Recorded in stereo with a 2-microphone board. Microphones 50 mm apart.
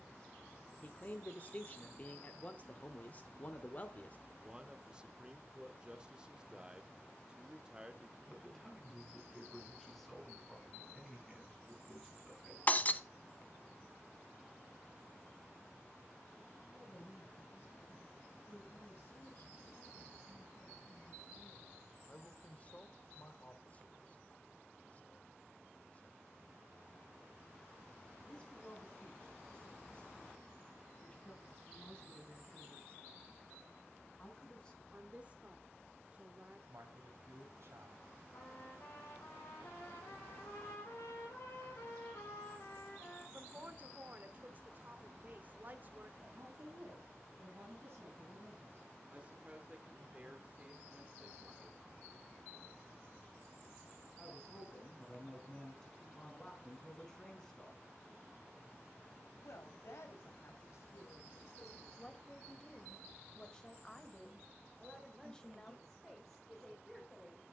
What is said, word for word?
He claimed the distinction of being at once the homeliest, one of the wealthiest. One of the Supreme Court justices died, two retired became But the Times is a paper which is seldom caught in any hands with this uh, headline. I will consult my officer. This was all the speech that he said, which purpose most would have been foolish. How could it? On this spot, to laugh. Martin Hewitt chimed. From horn to horn, atwixt the top and base, lights were. That's what they did. They wanted to center the legends. I suppose they couldn't bear to see it coincident, Marty. I was hoping that I might manage to keep on laughing till the train stopped. Well, that is a happy spirit for Christmas. What will he do? What shall I do? Eleven months in outer space is a fearfully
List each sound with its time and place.
0.8 s a man speaking: 35° left (ahead or behind), 0.9 m
4.4 s a man speaking: 20° right (ahead or behind), 0.9 m
8.3 s a man speaking: 5° left (ahead or behind), 4 m
12.7 s breaking glass: 35° left (ahead or behind), 0.7 m
16.7 s a woman speaking: 50° left (ahead or behind), 3 m
22.1 s a man speaking: 30° left (ahead or behind), 1.1 m
28.3 s a woman speaking: 20° left (ahead or behind), 3.5 m
34.9 s a woman speaking: 25° right (ahead or behind), 0.9 m
36.7 s a man speaking: 60° right (ahead or behind), 2.5 m
38.3 s a trumpet: 65° left (ahead or behind), 3.5 m
43.3 s a woman speaking: 35° right (ahead or behind), 1.0 m
46.2 s a woman speaking: 50° right (ahead or behind), 3.5 m
49.1 s a woman speaking: 25° right (ahead or behind), 1.4 m
54.2 s a man speaking: 10° left (ahead or behind), 4 m
59.4 s a woman speaking: 65° left (ahead or behind), 2.5 m
62.0 s a woman speaking: 15° left (ahead or behind), 1.7 m
64.8 s a woman speaking: centre (ahead or behind), 2.0 m